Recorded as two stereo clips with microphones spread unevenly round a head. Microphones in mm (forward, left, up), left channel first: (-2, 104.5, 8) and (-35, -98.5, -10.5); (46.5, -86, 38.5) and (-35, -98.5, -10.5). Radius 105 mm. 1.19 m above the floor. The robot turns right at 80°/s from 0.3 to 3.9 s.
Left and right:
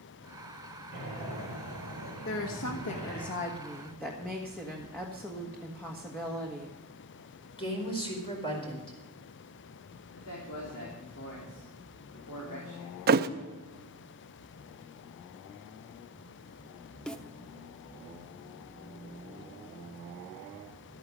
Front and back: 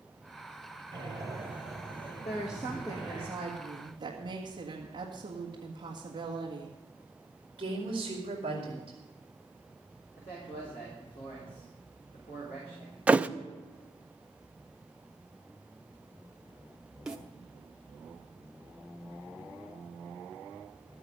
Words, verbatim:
There is something inside you that makes it an absolute impossibility. Game was super abundant. The fact was that in Florence, before Russia,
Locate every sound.
0.9 s breathing: 140° right, 6.5 m; by 3.2 s 45° left, 6.5 m
2.2 s a woman speaking: 35° left, 1.5 m; by 6.8 s 165° left, 1.5 m
7.6 s a woman speaking: 145° left, 4.5 m
10.2 s a man speaking: 55° left, 3.5 m
13.1 s a thud: 65° right, 0.6 m
17.1 s a snare drum: 10° left, 0.7 m